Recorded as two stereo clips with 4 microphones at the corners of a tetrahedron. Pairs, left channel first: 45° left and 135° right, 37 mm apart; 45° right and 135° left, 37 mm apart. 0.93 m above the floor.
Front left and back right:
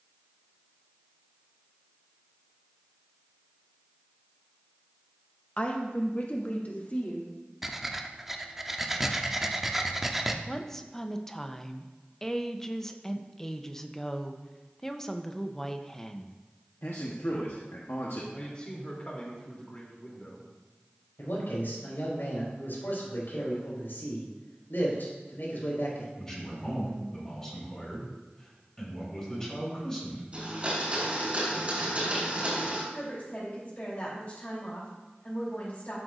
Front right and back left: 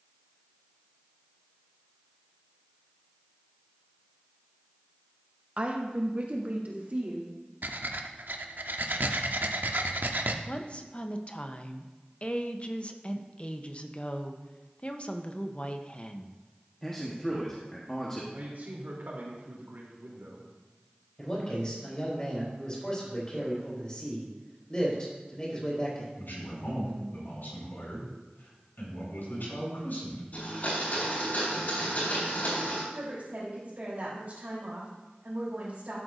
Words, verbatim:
I have been wickedly deceived. Once upon a time, ages and ages ago, there was a little white hen. In one case, a young man who was forcibly carried over the sea lived to make his way back to him. When she went home, the mouse inquired, "And what was the child christened?" Herbert said he could spare that much time off, and we're going to stop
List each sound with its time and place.
5.6 s a woman speaking: 95° left, 1.1 m
7.6 s breathing: 145° left, 0.7 m
10.5 s a woman speaking: 25° right, 0.7 m
16.8 s a man speaking: 30° left, 1.1 m
18.3 s a man speaking: 105° left, 3 m
21.2 s a man speaking: 20° left, 4 m
26.2 s a man speaking: 30° right, 4.5 m
30.3 s a blender: 75° right, 4 m
32.9 s a woman speaking: 100° left, 3 m